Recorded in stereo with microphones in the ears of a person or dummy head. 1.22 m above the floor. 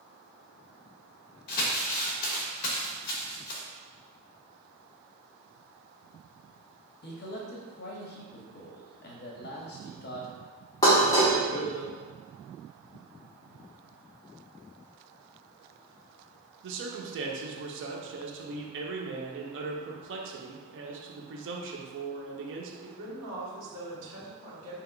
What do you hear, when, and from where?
1.5 s crumpling: 50° left (ahead or behind), 0.8 m
7.0 s a man speaking: 45° left (ahead or behind), 0.6 m
10.8 s dishes clattering: 20° left (ahead or behind), 0.8 m
16.6 s a man speaking: 55° right (ahead or behind), 0.5 m
22.8 s a woman speaking: 45° right (ahead or behind), 1.1 m